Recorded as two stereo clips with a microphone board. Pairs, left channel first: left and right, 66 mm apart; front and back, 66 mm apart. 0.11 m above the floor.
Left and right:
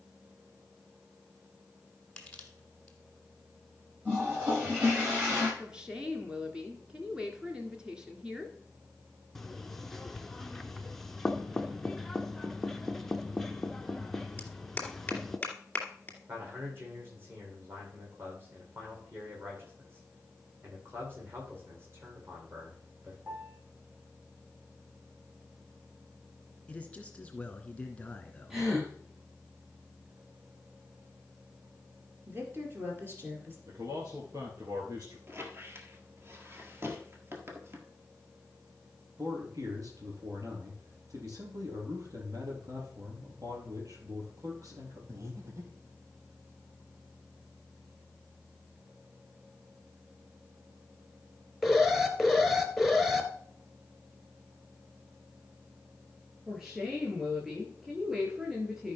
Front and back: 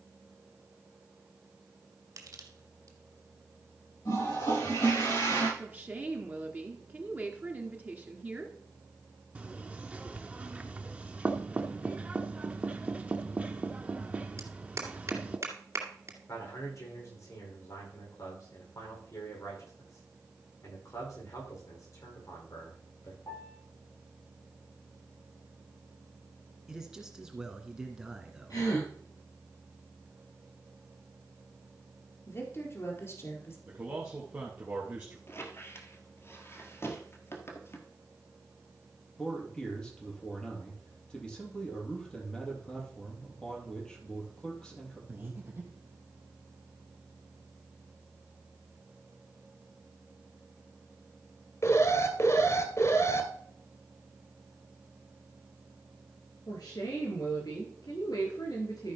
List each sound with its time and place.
2.2 s crushing: 165° left, 2 m
4.0 s a toilet flushing: 30° right, 7 m
5.6 s a woman speaking: 155° right, 1.6 m
9.3 s knocking: 165° left, 0.8 m
14.4 s a clap: 150° left, 2 m
16.3 s a man speaking: 35° right, 5.5 m
23.3 s a piano: 40° right, 3.5 m
26.7 s a man speaking: 120° left, 1.7 m
28.5 s a gasp: 10° right, 5.5 m
32.3 s a woman speaking: 40° right, 2.5 m
33.7 s a man speaking: 115° right, 3 m
35.3 s a squeak: 45° right, 1.7 m
39.2 s a man speaking: 80° right, 3.5 m
45.1 s breathing: 125° right, 2.5 m
51.6 s an alarm: 5° right, 1.4 m
56.5 s a woman speaking: 15° right, 6.5 m